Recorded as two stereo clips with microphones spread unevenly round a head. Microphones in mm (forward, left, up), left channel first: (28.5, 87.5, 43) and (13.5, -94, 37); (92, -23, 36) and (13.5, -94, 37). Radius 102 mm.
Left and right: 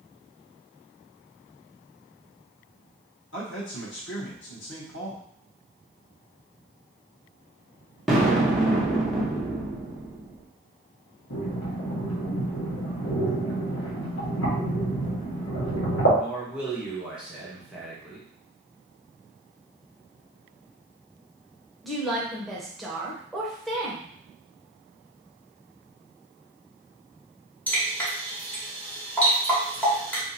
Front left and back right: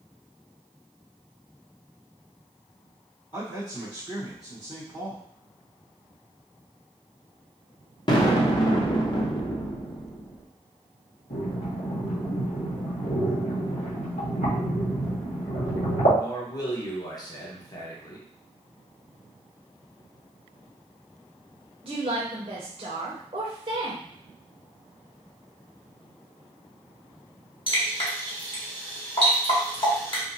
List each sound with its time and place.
3.3 s a man speaking: 110° left, 0.9 m
8.1 s an explosion: 5° right, 0.9 m
11.3 s breathing: 65° left, 1.4 m
16.2 s a man speaking: 10° right, 1.0 m
21.8 s a woman speaking: 175° left, 0.6 m
27.7 s dripping: 5° left, 1.7 m